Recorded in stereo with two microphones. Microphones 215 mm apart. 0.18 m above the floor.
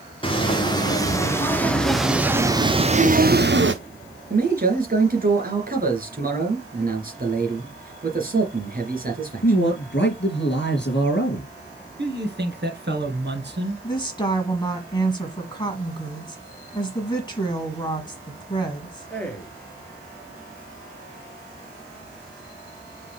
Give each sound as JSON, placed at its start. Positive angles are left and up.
{"t": 0.2, "sound": "footsteps", "side_deg": 25, "distance_m": 3.0}
{"t": 4.3, "sound": "a man speaking", "side_deg": -45, "distance_m": 3.0}
{"t": 9.4, "sound": "a man speaking", "side_deg": 55, "distance_m": 3.5}
{"t": 12.0, "sound": "a man speaking", "side_deg": -55, "distance_m": 2.0}
{"t": 13.8, "sound": "a woman speaking", "side_deg": 20, "distance_m": 1.4}
{"t": 19.1, "sound": "a man speaking", "side_deg": 5, "distance_m": 4.5}